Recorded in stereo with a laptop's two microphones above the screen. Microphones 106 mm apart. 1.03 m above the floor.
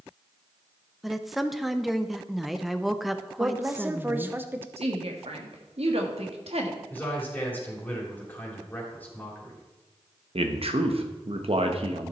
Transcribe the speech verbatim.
But at some time during that night, I woke up What quite lesson for his suddenly. hospitality? See here, Frank. You don't think Teddy. His eyes danced and glittered with a kind of reckless mockery. In truth, replied he on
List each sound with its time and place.
1.0 s a woman speaking: centre (ahead or behind), 0.5 m
3.4 s a woman speaking: 20° right (ahead or behind), 0.7 m
4.8 s a woman speaking: 70° right (ahead or behind), 1.5 m
6.9 s a man speaking: 15° left (ahead or behind), 3.5 m
10.3 s a man speaking: 65° right (ahead or behind), 1.3 m